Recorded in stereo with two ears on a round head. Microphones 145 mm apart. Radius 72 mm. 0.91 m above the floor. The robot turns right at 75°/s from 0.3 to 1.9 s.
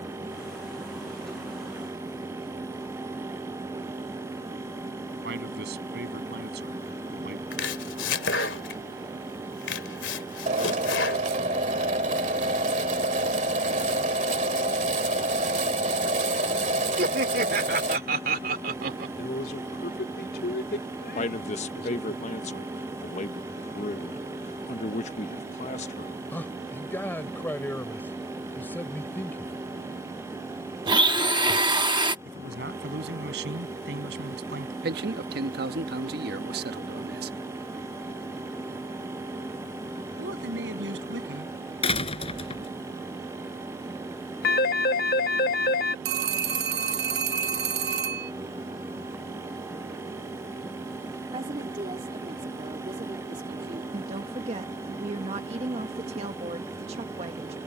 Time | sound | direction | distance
5.2 | a man speaking | 70° right (ahead or behind) | ?
7.5 | chopping | 85° left | ?
10.5 | a drill | 50° right (ahead or behind) | ?
17.0 | laughter | 60° right (ahead or behind) | ?
19.2 | a man speaking | 65° left (ahead or behind) | ?
21.1 | a man speaking | 45° left (ahead or behind) | ?
26.3 | a man speaking | 10° left (ahead or behind) | ?
30.9 | a blender | 25° right (ahead or behind) | ?
32.2 | a man speaking | 75° right (ahead or behind) | ?
34.8 | a man speaking | 65° right (ahead or behind) | ?
40.2 | a man speaking | 85° right | ?
41.8 | a door slam | 35° left (ahead or behind) | ?
44.4 | a phone ringing | 60° left (ahead or behind) | ?
46.0 | a phone ringing | 70° right (ahead or behind) | ?
51.3 | a woman speaking | 35° right (ahead or behind) | ?
53.9 | a woman speaking | 40° right (ahead or behind) | ?